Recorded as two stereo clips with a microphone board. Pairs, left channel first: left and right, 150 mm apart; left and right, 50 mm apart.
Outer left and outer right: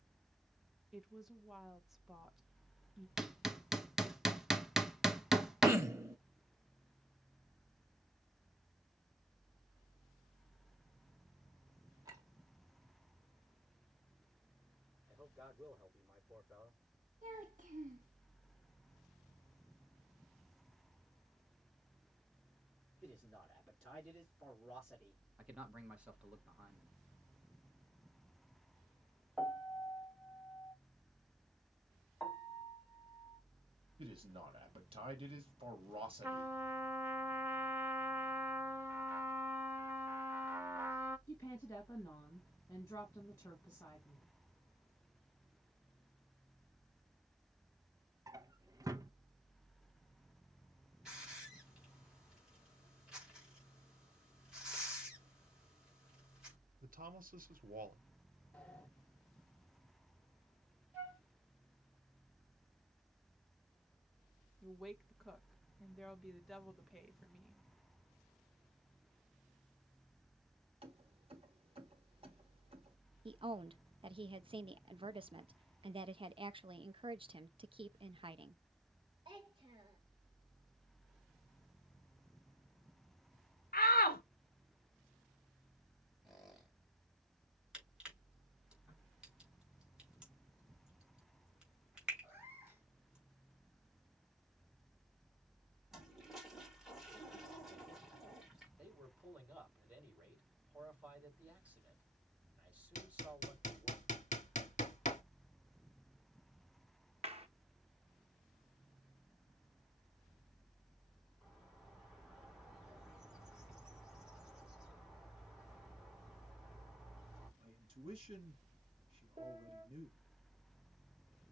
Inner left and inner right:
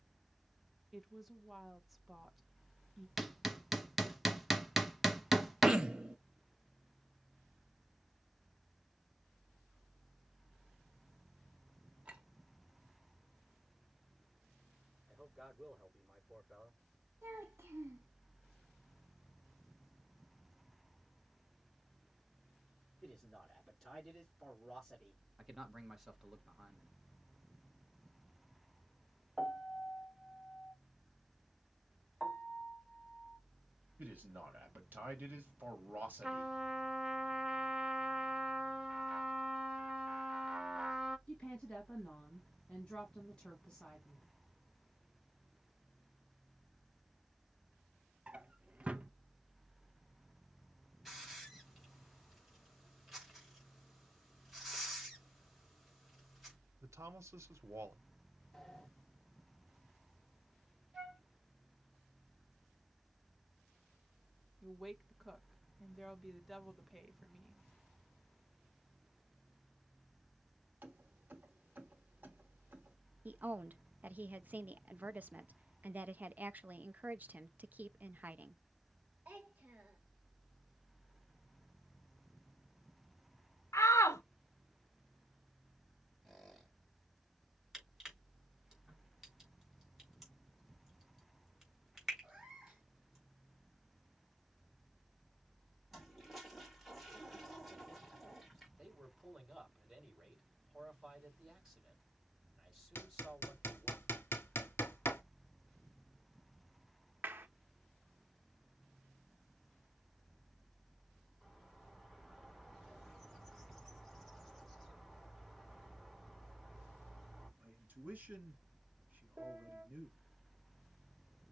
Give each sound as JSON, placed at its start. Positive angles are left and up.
{"t": 0.9, "sound": "a woman speaking", "side_deg": 0, "distance_m": 1.0}
{"t": 3.2, "sound": "hammering", "side_deg": 0, "distance_m": 0.7}
{"t": 5.6, "sound": "throat clearing", "side_deg": -20, "distance_m": 0.8}
{"t": 12.1, "sound": "a clink", "side_deg": -20, "distance_m": 2.0}
{"t": 15.1, "sound": "a man speaking", "side_deg": -5, "distance_m": 4.0}
{"t": 17.2, "sound": "a child speaking", "side_deg": -55, "distance_m": 1.4}
{"t": 23.0, "sound": "a man speaking", "side_deg": 0, "distance_m": 3.5}
{"t": 25.4, "sound": "a man speaking", "side_deg": -5, "distance_m": 1.7}
{"t": 29.4, "sound": "a piano", "side_deg": -15, "distance_m": 1.5}
{"t": 32.2, "sound": "a piano", "side_deg": 10, "distance_m": 2.0}
{"t": 34.0, "sound": "a man speaking", "side_deg": -35, "distance_m": 1.8}
{"t": 36.2, "sound": "a trumpet", "side_deg": -15, "distance_m": 0.6}
{"t": 41.3, "sound": "a woman speaking", "side_deg": 15, "distance_m": 1.8}
{"t": 48.3, "sound": "a drawer", "side_deg": -25, "distance_m": 0.6}
{"t": 51.0, "sound": "a hiss", "side_deg": -5, "distance_m": 3.5}
{"t": 56.8, "sound": "a man speaking", "side_deg": -70, "distance_m": 0.9}
{"t": 58.5, "sound": "a sliding door", "side_deg": 10, "distance_m": 1.0}
{"t": 60.9, "sound": "a flute", "side_deg": -10, "distance_m": 5.0}
{"t": 64.6, "sound": "a woman speaking", "side_deg": 0, "distance_m": 1.1}
{"t": 70.8, "sound": "keys jangling", "side_deg": -40, "distance_m": 1.3}
{"t": 73.2, "sound": "a woman speaking", "side_deg": -35, "distance_m": 0.5}
{"t": 79.2, "sound": "a child speaking", "side_deg": -30, "distance_m": 1.8}
{"t": 83.7, "sound": "a shout", "side_deg": 85, "distance_m": 0.9}
{"t": 86.2, "sound": "a squeak", "side_deg": 0, "distance_m": 2.5}
{"t": 87.7, "sound": "crushing", "side_deg": -5, "distance_m": 3.5}
{"t": 92.2, "sound": "a cat meowing", "side_deg": -15, "distance_m": 3.5}
{"t": 95.9, "sound": "a toilet flushing", "side_deg": 0, "distance_m": 2.0}
{"t": 98.8, "sound": "a man speaking", "side_deg": -10, "distance_m": 5.0}
{"t": 103.0, "sound": "hammering", "side_deg": 50, "distance_m": 1.1}
{"t": 107.2, "sound": "a clap", "side_deg": -45, "distance_m": 0.7}
{"t": 111.4, "sound": "a bird", "side_deg": -5, "distance_m": 3.5}
{"t": 117.6, "sound": "a man speaking", "side_deg": -35, "distance_m": 2.5}
{"t": 119.4, "sound": "a piano", "side_deg": -35, "distance_m": 1.5}